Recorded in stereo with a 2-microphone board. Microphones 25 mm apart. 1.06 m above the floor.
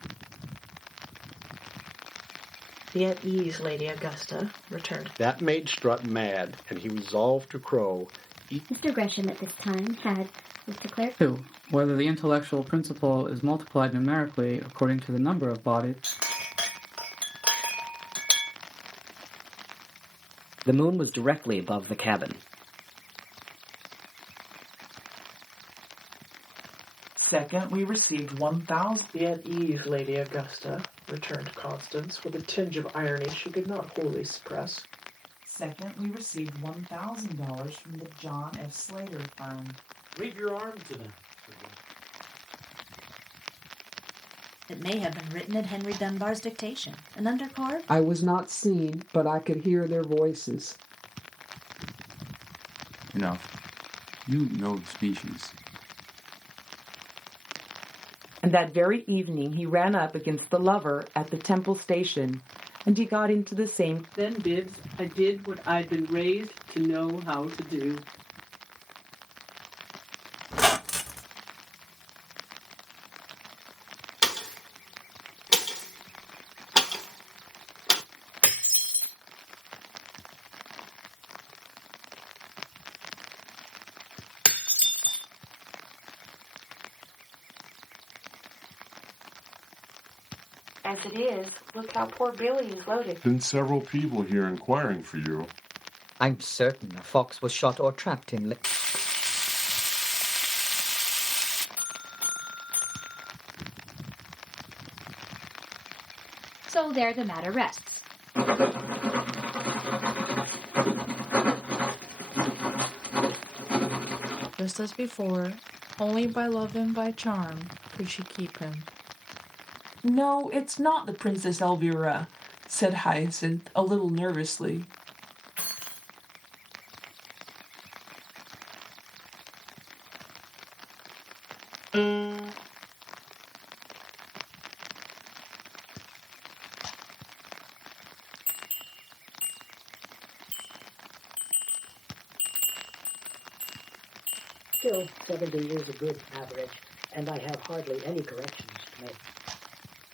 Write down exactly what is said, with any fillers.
Be at ease, Lady Augusta, returned. That made Strut mad, and he resolved to crow. E- Mister Gresham at this time had, Mister Clerk... Two, whether the intellectual principle is multiplied numerically according to the number of bodies... The moon was directly above the cabin. Second, we received one thousand... Be at ease, Lady Augusta, returned Constance, with a tinge of irony she could not wholly suppress. Second, we received one thousand dollars from the John F. Slater firm. Leave your arm to them. It may have been written at Henry Dunbar's dictation and undercarved. I was not seen, but I could hear their voices. Enough. You know the species. And that very evening he ran up against the lover at the Temple Station, and he got into the same... Then, Bibbs, I did what I'd been raised to know how to do. As it is, look how poor Billy is loaded. Been several people here inquiring for you. I'm certain a fox was shot or trapped in... Li- so there the matter rests. Just as before, only by love and by charm could she keep him. No, it's not the Princess Elvira, said Hyacinth, a little nervously. Still, seventy is a good average, and I have hardly any corrections to make.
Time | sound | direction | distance
2.9 | a woman speaking | 20° left (ahead or behind) | 1.0 m
5.2 | a man speaking | 30° left (ahead or behind) | 0.5 m
8.7 | a woman speaking | 65° right (ahead or behind) | 0.8 m
11.2 | a man speaking | 10° left (ahead or behind) | 0.5 m
16.0 | a clink | 40° right (ahead or behind) | 1.4 m
20.7 | a man speaking | 55° right (ahead or behind) | 0.5 m
27.2 | a woman speaking | 70° right (ahead or behind) | 1.6 m
29.1 | a woman speaking | 75° right (ahead or behind) | 3 m
35.5 | a woman speaking | 50° right (ahead or behind) | 2.5 m
40.1 | a man speaking | 70° right (ahead or behind) | 3 m
44.7 | a woman speaking | 10° right (ahead or behind) | 1.2 m
47.9 | a woman speaking | 20° right (ahead or behind) | 0.7 m
53.1 | a man speaking | 20° left (ahead or behind) | 0.6 m
58.4 | a woman speaking | 60° right (ahead or behind) | 0.8 m
64.2 | a woman speaking | 85° right | 2.5 m
70.5 | a squeak | 5° right (ahead or behind) | 0.6 m
74.2 | a pop | 25° right (ahead or behind) | 0.9 m
78.4 | dishes clattering | 90° right | 3 m
84.5 | dishes clattering | 45° left (ahead or behind) | 0.8 m
90.8 | a woman speaking | 75° right (ahead or behind) | 3.5 m
93.2 | a man speaking | 30° right (ahead or behind) | 0.8 m
96.2 | a man speaking | 25° left (ahead or behind) | 0.6 m
98.6 | frying | 15° left (ahead or behind) | 0.5 m
101.8 | a buzzer | 80° right | 3.5 m
106.7 | a woman speaking | 35° right (ahead or behind) | 1.1 m
108.3 | writing | 75° right (ahead or behind) | 3 m
114.6 | a woman speaking | 10° right (ahead or behind) | 0.7 m
120.0 | a woman speaking | 10° left (ahead or behind) | 1.5 m
125.6 | keys jangling | 75° right (ahead or behind) | 3 m
131.9 | a piano | 20° left (ahead or behind) | 1.1 m
138.5 | a bell | 60° right (ahead or behind) | 2.0 m
144.8 | a man speaking | 75° right (ahead or behind) | 3 m